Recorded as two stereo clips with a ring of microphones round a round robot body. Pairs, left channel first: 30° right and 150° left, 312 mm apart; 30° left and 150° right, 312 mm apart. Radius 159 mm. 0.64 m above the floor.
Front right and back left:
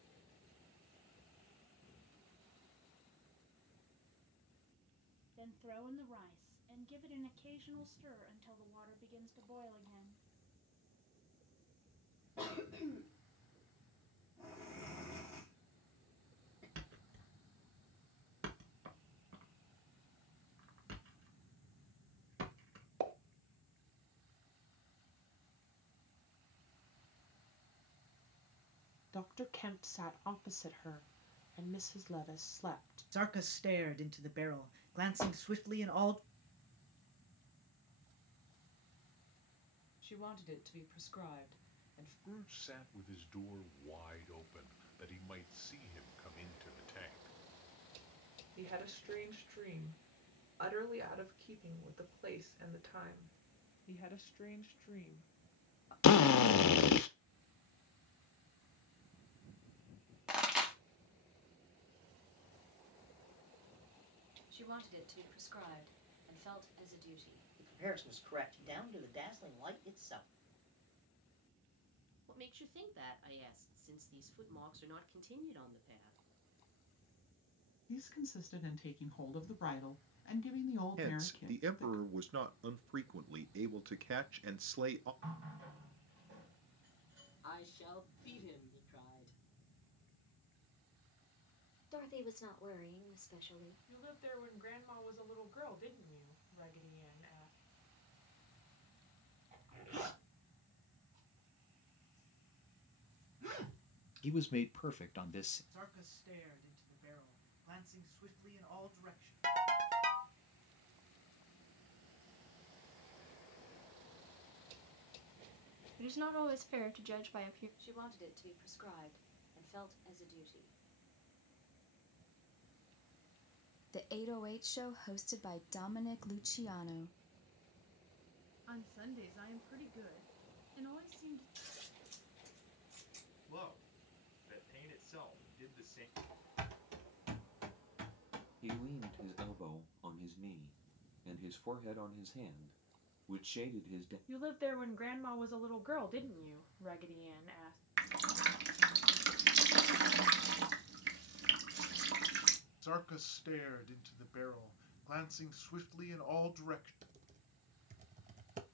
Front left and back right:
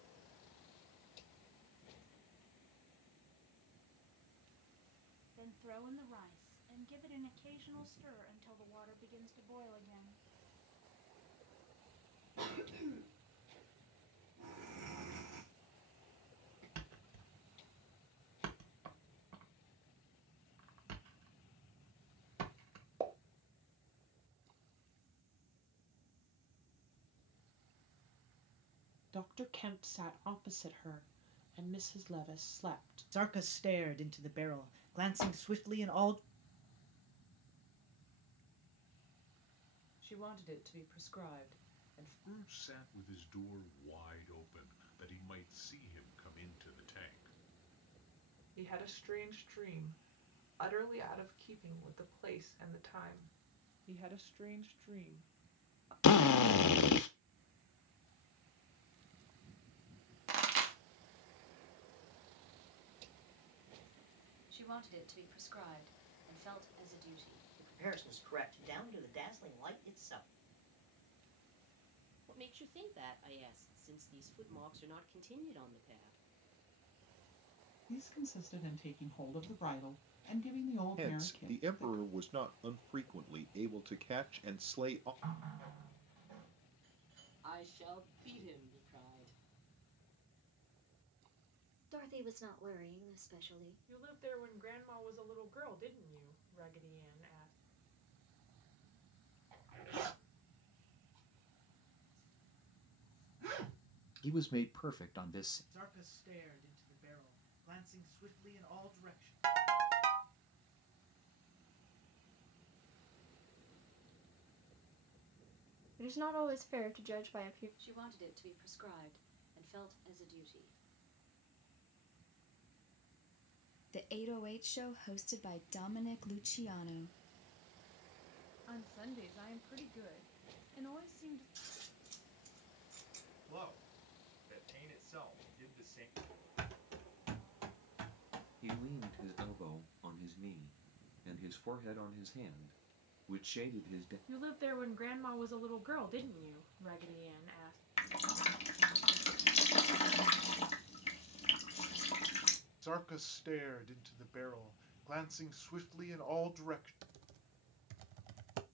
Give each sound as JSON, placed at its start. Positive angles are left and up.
{"t": 5.4, "sound": "a woman speaking", "azimuth_deg": -145, "distance_m": 1.4}
{"t": 12.4, "sound": "a cough", "azimuth_deg": -130, "distance_m": 1.9}
{"t": 16.8, "sound": "a thud", "azimuth_deg": -160, "distance_m": 1.4}
{"t": 23.0, "sound": "a pop", "azimuth_deg": 135, "distance_m": 0.5}
{"t": 29.1, "sound": "a woman speaking", "azimuth_deg": -100, "distance_m": 1.0}
{"t": 33.1, "sound": "a man speaking", "azimuth_deg": 160, "distance_m": 0.8}
{"t": 35.2, "sound": "a door slam", "azimuth_deg": 50, "distance_m": 0.8}
{"t": 40.0, "sound": "a woman speaking", "azimuth_deg": -45, "distance_m": 1.2}
{"t": 42.2, "sound": "a man speaking", "azimuth_deg": 55, "distance_m": 0.8}
{"t": 48.6, "sound": "a woman speaking", "azimuth_deg": -155, "distance_m": 2.0}
{"t": 53.9, "sound": "a woman speaking", "azimuth_deg": -85, "distance_m": 0.9}
{"t": 56.0, "sound": "a drill", "azimuth_deg": 0, "distance_m": 0.5}
{"t": 60.3, "sound": "a pop", "azimuth_deg": -125, "distance_m": 1.4}
{"t": 64.5, "sound": "a woman speaking", "azimuth_deg": -170, "distance_m": 2.0}
{"t": 67.6, "sound": "a man speaking", "azimuth_deg": -140, "distance_m": 2.5}
{"t": 72.3, "sound": "a woman speaking", "azimuth_deg": 155, "distance_m": 1.2}
{"t": 77.9, "sound": "a woman speaking", "azimuth_deg": -25, "distance_m": 1.0}
{"t": 81.0, "sound": "a man speaking", "azimuth_deg": 150, "distance_m": 0.6}
{"t": 85.2, "sound": "a running tap", "azimuth_deg": -155, "distance_m": 2.0}
{"t": 87.4, "sound": "a woman speaking", "azimuth_deg": -80, "distance_m": 2.0}
{"t": 91.9, "sound": "a woman speaking", "azimuth_deg": -105, "distance_m": 2.0}
{"t": 93.9, "sound": "a woman speaking", "azimuth_deg": -90, "distance_m": 1.9}
{"t": 99.5, "sound": "a zipper", "azimuth_deg": -145, "distance_m": 1.4}
{"t": 104.2, "sound": "a man speaking", "azimuth_deg": -25, "distance_m": 0.5}
{"t": 105.7, "sound": "a man speaking", "azimuth_deg": 145, "distance_m": 1.5}
{"t": 109.4, "sound": "a ringtone", "azimuth_deg": -145, "distance_m": 1.0}
{"t": 116.0, "sound": "a woman speaking", "azimuth_deg": 130, "distance_m": 0.9}
{"t": 117.8, "sound": "a woman speaking", "azimuth_deg": -110, "distance_m": 2.0}
{"t": 123.9, "sound": "a woman speaking", "azimuth_deg": 30, "distance_m": 0.5}
{"t": 128.7, "sound": "a woman speaking", "azimuth_deg": 120, "distance_m": 1.0}
{"t": 131.6, "sound": "scissors", "azimuth_deg": -145, "distance_m": 2.5}
{"t": 133.5, "sound": "a man speaking", "azimuth_deg": -90, "distance_m": 2.5}
{"t": 136.2, "sound": "running footsteps", "azimuth_deg": 145, "distance_m": 1.1}
{"t": 138.6, "sound": "a man speaking", "azimuth_deg": -155, "distance_m": 0.9}
{"t": 144.3, "sound": "a woman speaking", "azimuth_deg": -125, "distance_m": 1.2}
{"t": 148.0, "sound": "dripping", "azimuth_deg": 100, "distance_m": 0.7}
{"t": 152.8, "sound": "a man speaking", "azimuth_deg": -60, "distance_m": 1.0}
{"t": 157.0, "sound": "typing on a keyboard", "azimuth_deg": -140, "distance_m": 0.5}